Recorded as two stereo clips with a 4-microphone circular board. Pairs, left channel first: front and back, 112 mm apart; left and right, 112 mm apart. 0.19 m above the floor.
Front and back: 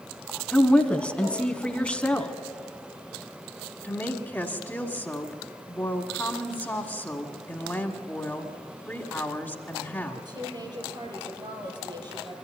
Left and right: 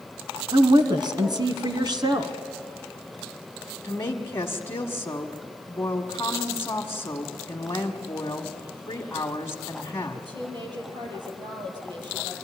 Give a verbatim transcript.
Come with us and see for yourself. To make Castile soap, boil common soft soap in lamp oil three hours and a half. Two major parties of knowledge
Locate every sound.
0.5 s a woman speaking: 75° right, 1.3 m
3.8 s a woman speaking: 50° left, 1.4 m
10.1 s a woman speaking: 135° right, 5.5 m